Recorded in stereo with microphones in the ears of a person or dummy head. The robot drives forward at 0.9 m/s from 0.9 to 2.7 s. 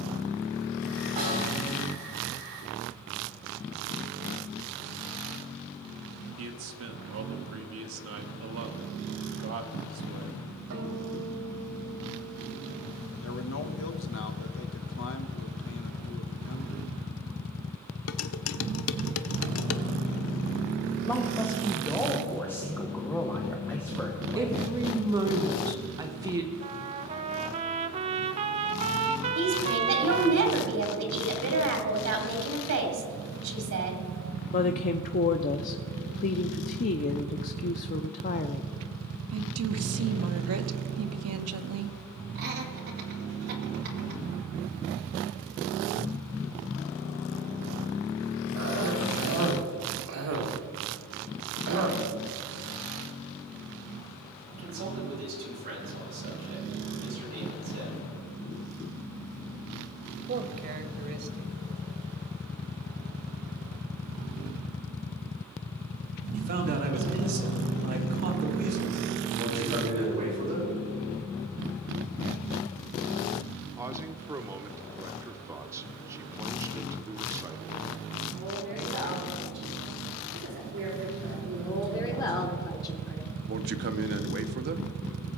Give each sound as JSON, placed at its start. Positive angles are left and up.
{"t": 1.2, "sound": "a snare drum", "side_deg": -40, "distance_m": 4.0}
{"t": 6.4, "sound": "a man speaking", "side_deg": -65, "distance_m": 1.0}
{"t": 10.7, "sound": "a guitar", "side_deg": -75, "distance_m": 4.0}
{"t": 13.2, "sound": "a man speaking", "side_deg": 65, "distance_m": 0.9}
{"t": 18.1, "sound": "dishes clattering", "side_deg": 75, "distance_m": 0.5}
{"t": 21.1, "sound": "a man speaking", "side_deg": 10, "distance_m": 1.1}
{"t": 24.4, "sound": "a woman speaking", "side_deg": -15, "distance_m": 1.0}
{"t": 26.6, "sound": "a trumpet", "side_deg": -30, "distance_m": 0.5}
{"t": 29.4, "sound": "a woman speaking", "side_deg": -85, "distance_m": 2.5}
{"t": 34.5, "sound": "a woman speaking", "side_deg": 45, "distance_m": 0.5}
{"t": 39.3, "sound": "a woman speaking", "side_deg": -65, "distance_m": 0.7}
{"t": 42.4, "sound": "laughter", "side_deg": -50, "distance_m": 1.8}
{"t": 48.6, "sound": "a cough", "side_deg": -75, "distance_m": 2.0}
{"t": 54.5, "sound": "a man speaking", "side_deg": -45, "distance_m": 5.0}
{"t": 60.3, "sound": "a man speaking", "side_deg": -45, "distance_m": 0.9}
{"t": 66.3, "sound": "a man speaking", "side_deg": -50, "distance_m": 2.0}
{"t": 69.4, "sound": "a man speaking", "side_deg": -30, "distance_m": 5.0}
{"t": 73.8, "sound": "a man speaking", "side_deg": -15, "distance_m": 0.6}
{"t": 78.3, "sound": "a woman speaking", "side_deg": -55, "distance_m": 4.0}
{"t": 81.6, "sound": "a woman speaking", "side_deg": 20, "distance_m": 0.9}
{"t": 83.5, "sound": "a man speaking", "side_deg": -40, "distance_m": 0.7}